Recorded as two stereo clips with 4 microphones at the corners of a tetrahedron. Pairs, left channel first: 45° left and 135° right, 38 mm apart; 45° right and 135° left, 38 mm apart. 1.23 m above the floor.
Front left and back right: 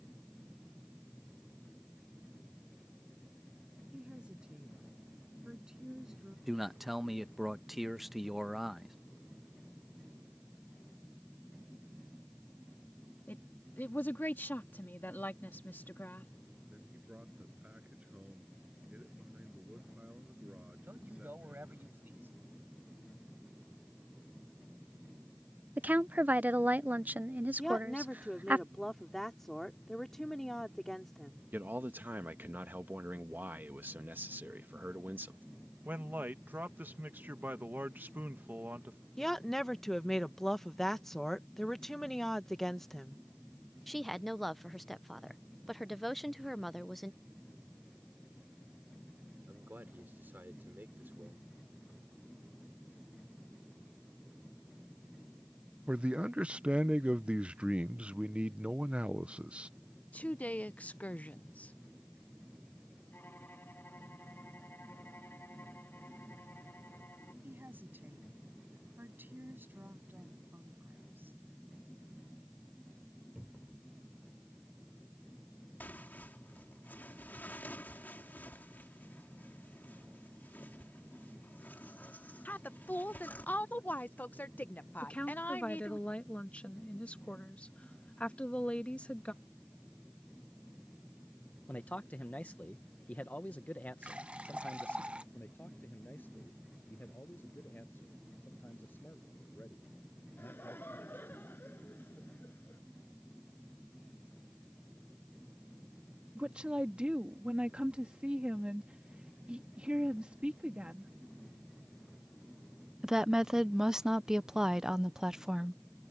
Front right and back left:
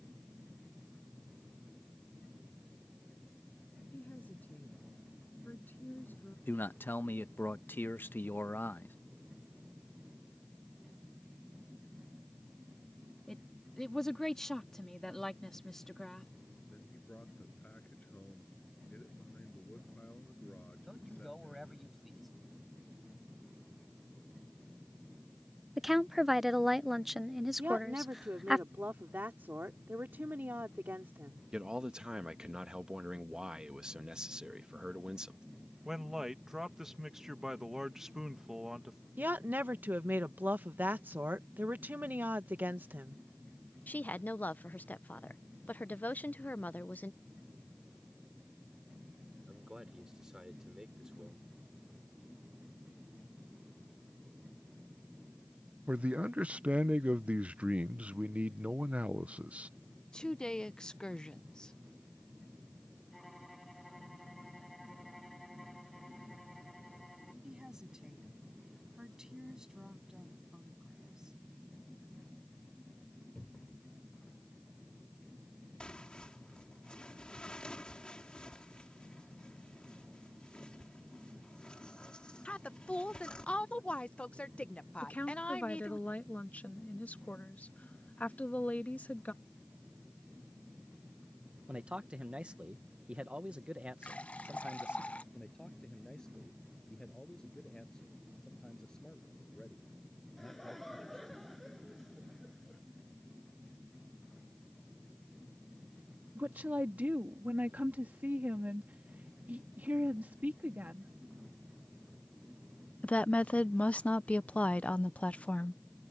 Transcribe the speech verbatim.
He hesitated. Her tears dropped. Do not tell me it brought tears to your eyes. It, it was a great shock to me, that likeness, Mister Graff. Then he brought the package home, hid it behind the wood pile in the garage. Don't you go wherever you please. The Count provided a light luncheon in his he quarters. He ought never to have made a bluff of that sort. There were too many odds against him. Yet all the time I could not help wondering why it was so necessary for her to winsome. When light, drop this mixture by the large spoonful onto... He ought never to have made a bluff of that sort. There were too many odds against him. She had no love for her stepfather, but her devotion to her mother was in... I'm glad he's decided to make this will. For the understanding of these dreams, we need no analysis. Two-day excursions. He hesitated. Her tears dropped on the photographs. How the fools and all the wise folks are dignified. The Count and provided a light luncheon in his quarters after the ladies had gone. When I talked to him nicely, he had always a good answer. Sometimes a when I talked to him nicely, he had always a good answer. Sometimes a smart one was ready. What shall I do when I come to see him and hear him speak again? That method must not be applied on the platform.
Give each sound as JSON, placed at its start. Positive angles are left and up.
{"t": 3.9, "sound": "a woman speaking", "azimuth_deg": -75}
{"t": 6.5, "sound": "a man speaking", "azimuth_deg": -50}
{"t": 13.3, "sound": "a woman speaking", "azimuth_deg": 35}
{"t": 16.7, "sound": "a man speaking", "azimuth_deg": -85}
{"t": 20.9, "sound": "a man speaking", "azimuth_deg": -130}
{"t": 25.8, "sound": "a woman speaking", "azimuth_deg": -140}
{"t": 27.6, "sound": "a woman speaking", "azimuth_deg": 125}
{"t": 31.5, "sound": "a man speaking", "azimuth_deg": -155}
{"t": 35.9, "sound": "a man speaking", "azimuth_deg": -145}
{"t": 39.2, "sound": "a woman speaking", "azimuth_deg": 125}
{"t": 43.9, "sound": "a woman speaking", "azimuth_deg": -40}
{"t": 49.5, "sound": "a man speaking", "azimuth_deg": -150}
{"t": 55.9, "sound": "a man speaking", "azimuth_deg": 175}
{"t": 60.1, "sound": "a woman speaking", "azimuth_deg": 15}
{"t": 63.1, "sound": "a violin", "azimuth_deg": 45}
{"t": 67.4, "sound": "a woman speaking", "azimuth_deg": -150}
{"t": 73.3, "sound": "a cupboard door", "azimuth_deg": -50}
{"t": 75.8, "sound": "tearing paper", "azimuth_deg": 20}
{"t": 82.5, "sound": "a woman speaking", "azimuth_deg": 10}
{"t": 85.0, "sound": "a woman speaking", "azimuth_deg": -5}
{"t": 91.7, "sound": "a man speaking", "azimuth_deg": 85}
{"t": 94.0, "sound": "a running tap", "azimuth_deg": -85}
{"t": 95.3, "sound": "a man speaking", "azimuth_deg": 25}
{"t": 100.4, "sound": "laughter", "azimuth_deg": 45}
{"t": 106.3, "sound": "a woman speaking", "azimuth_deg": 170}
{"t": 113.0, "sound": "a woman speaking", "azimuth_deg": -70}